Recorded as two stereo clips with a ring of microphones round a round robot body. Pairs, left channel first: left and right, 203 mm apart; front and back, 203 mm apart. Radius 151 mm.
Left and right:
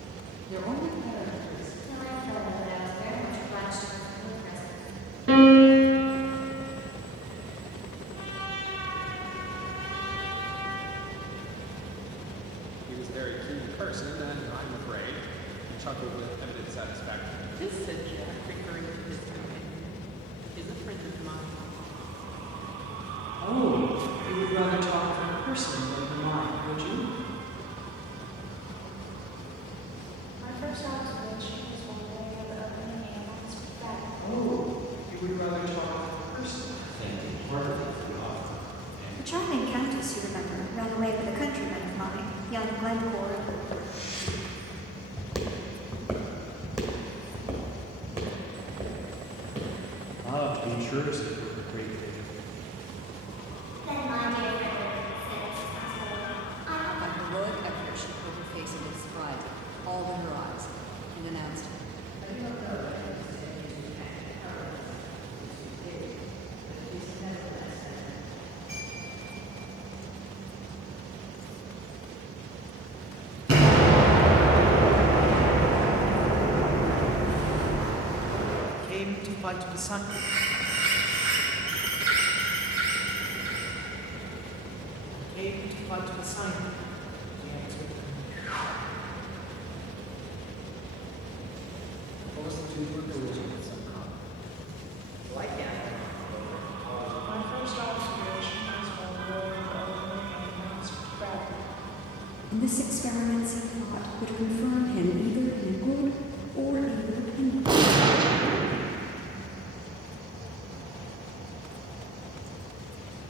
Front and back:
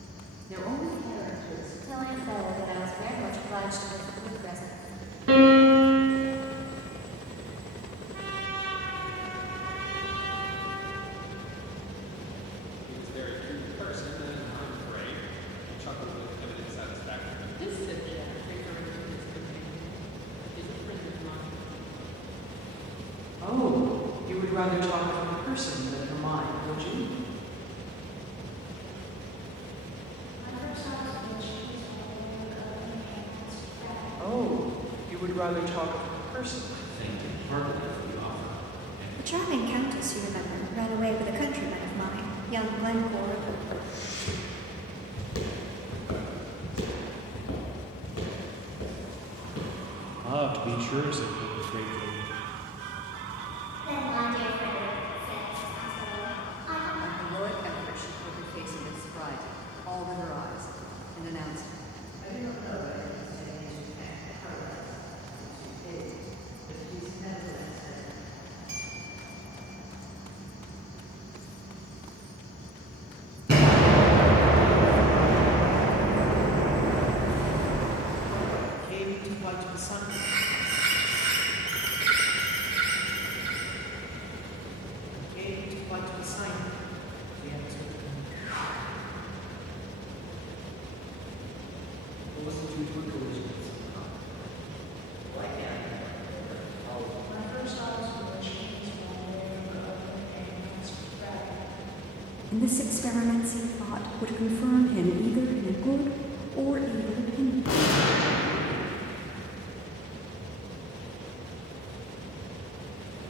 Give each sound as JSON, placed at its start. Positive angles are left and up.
{"t": 0.5, "sound": "a woman speaking", "azimuth_deg": -120, "distance_m": 0.7}
{"t": 1.8, "sound": "a woman speaking", "azimuth_deg": 110, "distance_m": 1.8}
{"t": 5.3, "sound": "a piano", "azimuth_deg": -140, "distance_m": 0.7}
{"t": 8.1, "sound": "a trumpet", "azimuth_deg": 155, "distance_m": 1.6}
{"t": 12.9, "sound": "a man speaking", "azimuth_deg": -30, "distance_m": 0.8}
{"t": 17.6, "sound": "a woman speaking", "azimuth_deg": -20, "distance_m": 1.0}
{"t": 23.4, "sound": "a woman speaking", "azimuth_deg": -105, "distance_m": 1.2}
{"t": 30.4, "sound": "a woman speaking", "azimuth_deg": -20, "distance_m": 2.0}
{"t": 34.2, "sound": "a woman speaking", "azimuth_deg": 105, "distance_m": 2.5}
{"t": 36.7, "sound": "a man speaking", "azimuth_deg": -155, "distance_m": 1.3}
{"t": 39.2, "sound": "a woman speaking", "azimuth_deg": 180, "distance_m": 0.8}
{"t": 43.5, "sound": "footsteps", "azimuth_deg": 40, "distance_m": 1.3}
{"t": 50.2, "sound": "a man speaking", "azimuth_deg": 150, "distance_m": 0.7}
{"t": 53.9, "sound": "a woman speaking", "azimuth_deg": -110, "distance_m": 2.5}
{"t": 57.0, "sound": "a woman speaking", "azimuth_deg": -70, "distance_m": 0.7}
{"t": 62.2, "sound": "a man speaking", "azimuth_deg": -80, "distance_m": 1.8}
{"t": 68.7, "sound": "a clink", "azimuth_deg": -170, "distance_m": 1.9}
{"t": 73.5, "sound": "an explosion", "azimuth_deg": -120, "distance_m": 2.5}
{"t": 78.7, "sound": "a man speaking", "azimuth_deg": 5, "distance_m": 0.7}
{"t": 80.1, "sound": "a bird", "azimuth_deg": -140, "distance_m": 0.5}
{"t": 85.1, "sound": "a man speaking", "azimuth_deg": 30, "distance_m": 1.3}
{"t": 88.3, "sound": "a whoosh", "azimuth_deg": 10, "distance_m": 1.5}
{"t": 92.3, "sound": "a man speaking", "azimuth_deg": -35, "distance_m": 1.6}
{"t": 95.3, "sound": "a man speaking", "azimuth_deg": -65, "distance_m": 1.7}
{"t": 97.2, "sound": "a woman speaking", "azimuth_deg": -30, "distance_m": 2.5}
{"t": 102.5, "sound": "a woman speaking", "azimuth_deg": 75, "distance_m": 0.8}
{"t": 107.7, "sound": "a gunshot", "azimuth_deg": -20, "distance_m": 0.6}